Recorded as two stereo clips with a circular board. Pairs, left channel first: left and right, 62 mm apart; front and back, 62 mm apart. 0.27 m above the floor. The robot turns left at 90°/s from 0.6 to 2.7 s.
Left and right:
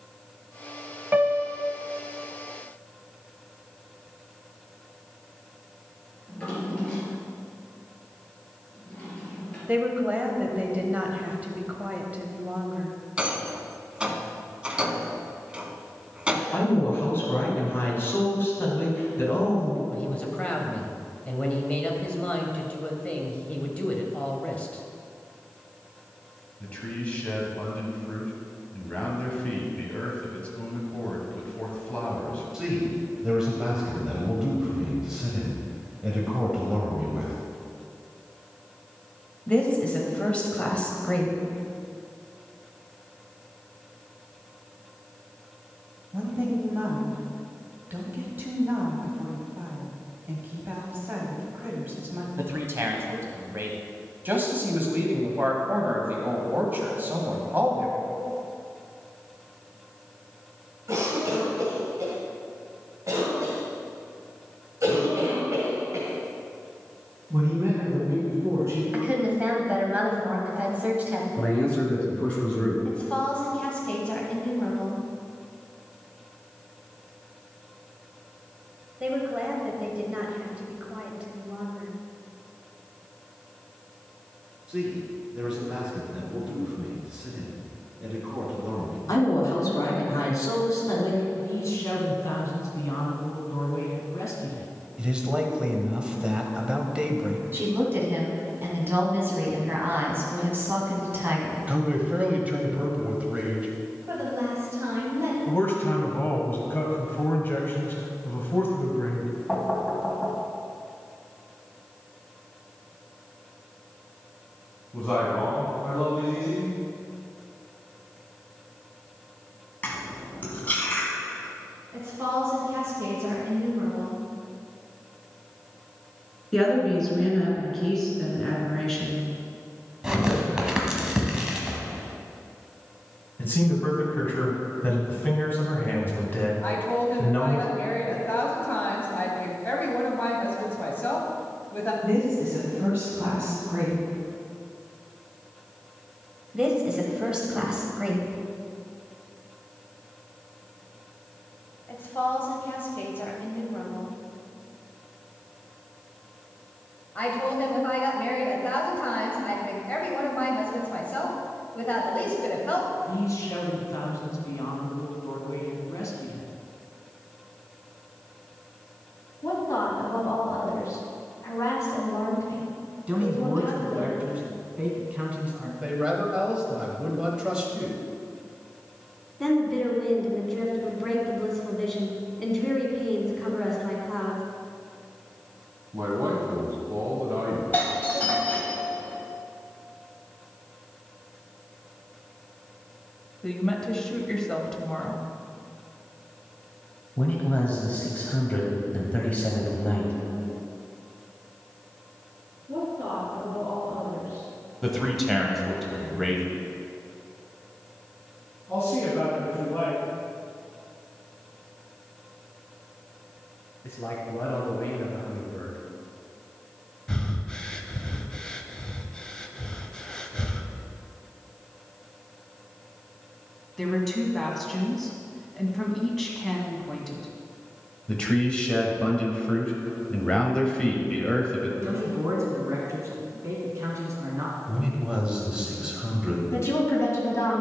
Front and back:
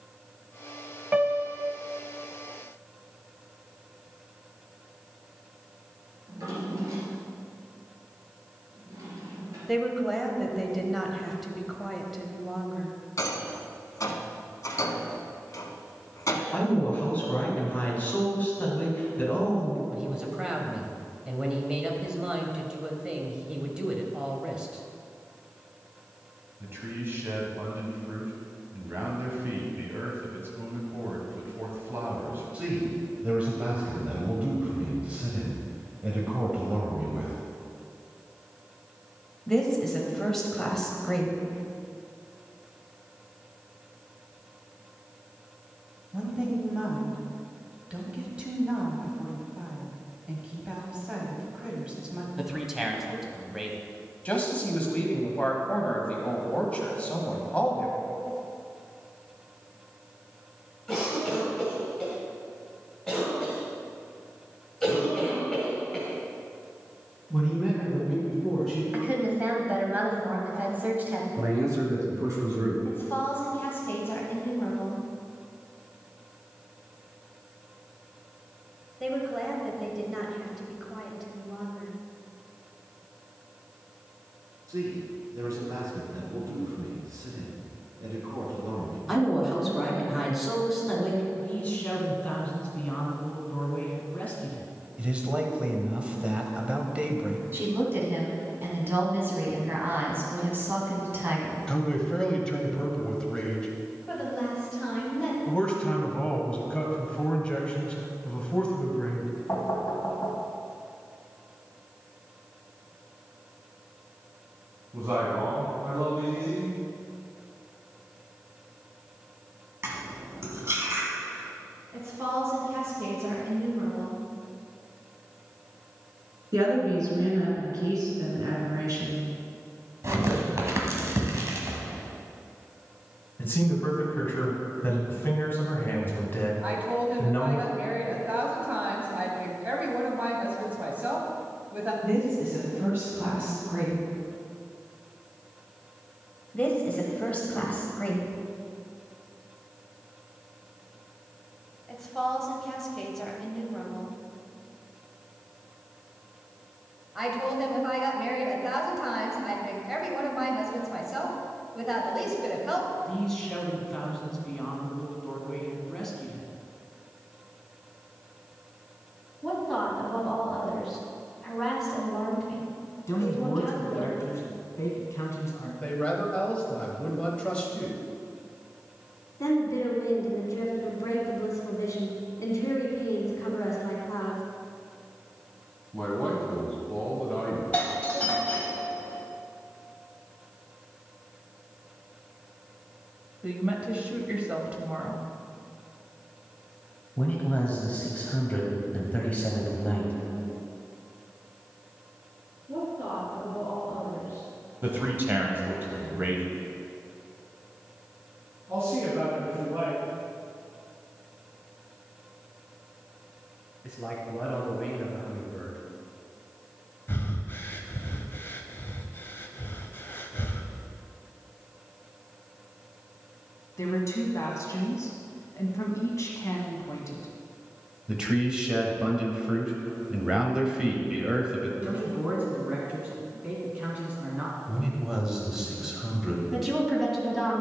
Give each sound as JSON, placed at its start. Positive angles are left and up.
{"t": 1.1, "sound": "a piano", "azimuth_deg": -130, "distance_m": 0.6}
{"t": 6.3, "sound": "a drawer", "azimuth_deg": 160, "distance_m": 2.5}
{"t": 9.7, "sound": "a woman speaking", "azimuth_deg": -95, "distance_m": 1.0}
{"t": 13.2, "sound": "a rattle", "azimuth_deg": -20, "distance_m": 0.8}
{"t": 16.5, "sound": "a woman speaking", "azimuth_deg": 55, "distance_m": 2.0}
{"t": 19.9, "sound": "a man speaking", "azimuth_deg": 125, "distance_m": 1.1}
{"t": 26.6, "sound": "a man speaking", "azimuth_deg": 150, "distance_m": 1.8}
{"t": 32.5, "sound": "a man speaking", "azimuth_deg": -155, "distance_m": 1.3}
{"t": 39.5, "sound": "a woman speaking", "azimuth_deg": 65, "distance_m": 1.4}
{"t": 46.1, "sound": "a woman speaking", "azimuth_deg": -120, "distance_m": 1.8}
{"t": 52.4, "sound": "a man speaking", "azimuth_deg": -100, "distance_m": 1.3}
{"t": 54.2, "sound": "a man speaking", "azimuth_deg": -55, "distance_m": 1.5}
{"t": 60.9, "sound": "a cough", "azimuth_deg": -80, "distance_m": 2.5}
{"t": 67.3, "sound": "a man speaking", "azimuth_deg": -95, "distance_m": 1.7}
{"t": 68.9, "sound": "a woman speaking", "azimuth_deg": -140, "distance_m": 1.4}
{"t": 71.4, "sound": "a man speaking", "azimuth_deg": 155, "distance_m": 3.0}
{"t": 72.8, "sound": "a woman speaking", "azimuth_deg": 30, "distance_m": 1.7}
{"t": 79.0, "sound": "a woman speaking", "azimuth_deg": -100, "distance_m": 1.4}
{"t": 84.7, "sound": "a man speaking", "azimuth_deg": -165, "distance_m": 3.0}
{"t": 89.1, "sound": "a woman speaking", "azimuth_deg": 95, "distance_m": 2.5}
{"t": 91.4, "sound": "a man speaking", "azimuth_deg": 65, "distance_m": 2.0}
{"t": 95.0, "sound": "a man speaking", "azimuth_deg": -140, "distance_m": 1.0}
{"t": 97.5, "sound": "a woman speaking", "azimuth_deg": -135, "distance_m": 1.8}
{"t": 101.7, "sound": "a man speaking", "azimuth_deg": -65, "distance_m": 1.3}
{"t": 104.1, "sound": "a woman speaking", "azimuth_deg": -80, "distance_m": 1.5}
{"t": 105.5, "sound": "a man speaking", "azimuth_deg": 60, "distance_m": 1.2}
{"t": 109.5, "sound": "knocking", "azimuth_deg": 10, "distance_m": 1.7}
{"t": 114.9, "sound": "a man speaking", "azimuth_deg": 160, "distance_m": 2.0}
{"t": 119.8, "sound": "cutlery clinking", "azimuth_deg": 145, "distance_m": 1.4}
{"t": 121.9, "sound": "a woman speaking", "azimuth_deg": -140, "distance_m": 3.0}
{"t": 126.5, "sound": "a woman speaking", "azimuth_deg": 170, "distance_m": 3.0}
{"t": 130.0, "sound": "tearing paper", "azimuth_deg": -165, "distance_m": 1.3}
{"t": 133.4, "sound": "a man speaking", "azimuth_deg": 45, "distance_m": 2.0}
{"t": 136.6, "sound": "a woman speaking", "azimuth_deg": 130, "distance_m": 1.6}
{"t": 142.0, "sound": "a woman speaking", "azimuth_deg": -135, "distance_m": 2.5}
{"t": 146.5, "sound": "a woman speaking", "azimuth_deg": -30, "distance_m": 1.5}
{"t": 151.9, "sound": "a woman speaking", "azimuth_deg": 80, "distance_m": 1.5}
{"t": 157.2, "sound": "a woman speaking", "azimuth_deg": 100, "distance_m": 1.5}
{"t": 163.0, "sound": "a man speaking", "azimuth_deg": 80, "distance_m": 1.9}
{"t": 169.4, "sound": "a woman speaking", "azimuth_deg": 95, "distance_m": 2.5}
{"t": 173.1, "sound": "a man speaking", "azimuth_deg": -25, "distance_m": 2.0}
{"t": 175.8, "sound": "a man speaking", "azimuth_deg": -40, "distance_m": 0.9}
{"t": 179.4, "sound": "a woman speaking", "azimuth_deg": 0, "distance_m": 2.0}
{"t": 185.9, "sound": "a man speaking", "azimuth_deg": -85, "distance_m": 1.4}
{"t": 187.7, "sound": "a doorbell", "azimuth_deg": 50, "distance_m": 1.6}
{"t": 193.4, "sound": "a woman speaking", "azimuth_deg": 155, "distance_m": 1.0}
{"t": 197.2, "sound": "a man speaking", "azimuth_deg": 45, "distance_m": 1.2}
{"t": 202.7, "sound": "a woman speaking", "azimuth_deg": -140, "distance_m": 3.5}
{"t": 204.8, "sound": "a man speaking", "azimuth_deg": 180, "distance_m": 1.1}
{"t": 208.7, "sound": "a man speaking", "azimuth_deg": 140, "distance_m": 3.0}
{"t": 213.8, "sound": "a man speaking", "azimuth_deg": 105, "distance_m": 1.3}
{"t": 217.1, "sound": "breathing", "azimuth_deg": 20, "distance_m": 0.6}
{"t": 223.8, "sound": "a woman speaking", "azimuth_deg": 5, "distance_m": 1.8}
{"t": 228.1, "sound": "a man speaking", "azimuth_deg": 135, "distance_m": 1.3}
{"t": 231.8, "sound": "a man speaking", "azimuth_deg": -120, "distance_m": 2.5}
{"t": 234.7, "sound": "a man speaking", "azimuth_deg": -120, "distance_m": 1.5}
{"t": 236.5, "sound": "a woman speaking", "azimuth_deg": 95, "distance_m": 2.0}